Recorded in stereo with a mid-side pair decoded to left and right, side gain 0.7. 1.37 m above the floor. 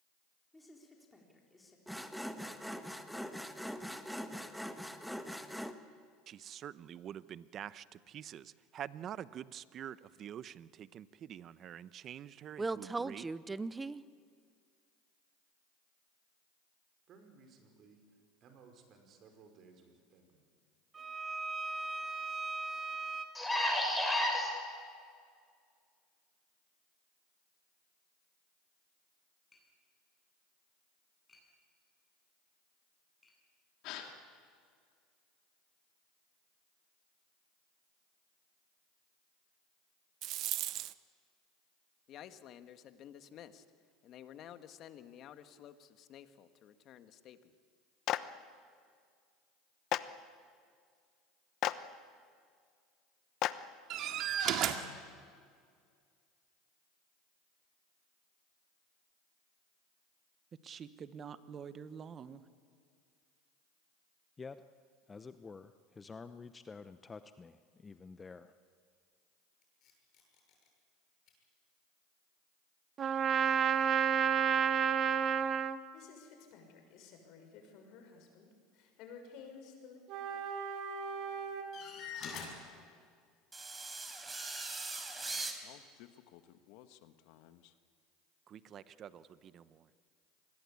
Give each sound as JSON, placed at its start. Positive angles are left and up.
{"t": 0.5, "sound": "a woman speaking", "azimuth_deg": 10, "distance_m": 4.0}
{"t": 1.9, "sound": "sawing", "azimuth_deg": 0, "distance_m": 1.5}
{"t": 6.3, "sound": "a man speaking", "azimuth_deg": -45, "distance_m": 0.8}
{"t": 12.6, "sound": "a woman speaking", "azimuth_deg": -15, "distance_m": 0.8}
{"t": 17.1, "sound": "a man speaking", "azimuth_deg": -50, "distance_m": 5.0}
{"t": 20.9, "sound": "a violin", "azimuth_deg": -25, "distance_m": 2.0}
{"t": 23.4, "sound": "a scream", "azimuth_deg": 10, "distance_m": 6.5}
{"t": 29.5, "sound": "tapping", "azimuth_deg": 15, "distance_m": 10.0}
{"t": 33.8, "sound": "a gasp", "azimuth_deg": 60, "distance_m": 3.0}
{"t": 40.2, "sound": "a rattle", "azimuth_deg": -55, "distance_m": 0.8}
{"t": 42.1, "sound": "a man speaking", "azimuth_deg": 50, "distance_m": 1.6}
{"t": 48.1, "sound": "a clap", "azimuth_deg": 55, "distance_m": 1.0}
{"t": 53.9, "sound": "a door slam", "azimuth_deg": -55, "distance_m": 1.9}
{"t": 60.5, "sound": "a woman speaking", "azimuth_deg": -35, "distance_m": 1.3}
{"t": 64.4, "sound": "a man speaking", "azimuth_deg": 20, "distance_m": 0.8}
{"t": 69.6, "sound": "tape being pulled", "azimuth_deg": 50, "distance_m": 10.0}
{"t": 73.0, "sound": "a trumpet", "azimuth_deg": -35, "distance_m": 1.0}
{"t": 75.9, "sound": "a woman speaking", "azimuth_deg": 60, "distance_m": 6.5}
{"t": 80.1, "sound": "a flute", "azimuth_deg": -60, "distance_m": 3.5}
{"t": 81.7, "sound": "a door slam", "azimuth_deg": 45, "distance_m": 8.0}
{"t": 83.5, "sound": "a drill", "azimuth_deg": -15, "distance_m": 3.5}
{"t": 85.6, "sound": "a man speaking", "azimuth_deg": 70, "distance_m": 1.5}
{"t": 88.5, "sound": "a man speaking", "azimuth_deg": -45, "distance_m": 1.0}